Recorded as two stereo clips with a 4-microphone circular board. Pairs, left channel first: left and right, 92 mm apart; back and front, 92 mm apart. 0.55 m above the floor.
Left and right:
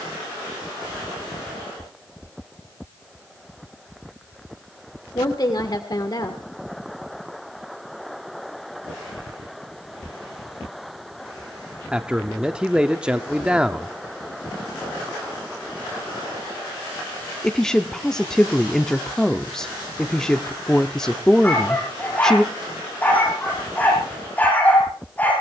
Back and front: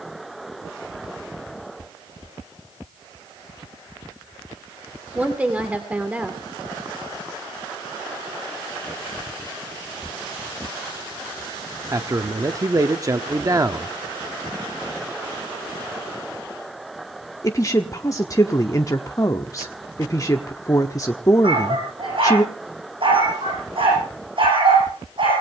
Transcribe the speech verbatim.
One thing I have found out. After a minute, he laid it gently down. If he should positively interpose, if he should put forth his authority, she would...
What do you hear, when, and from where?
5.2 s a woman speaking: 70° left, 1.8 m
11.9 s a man speaking: 15° right, 0.8 m
17.4 s a woman speaking: 170° left, 0.9 m
21.4 s a dog barking: 20° left, 9 m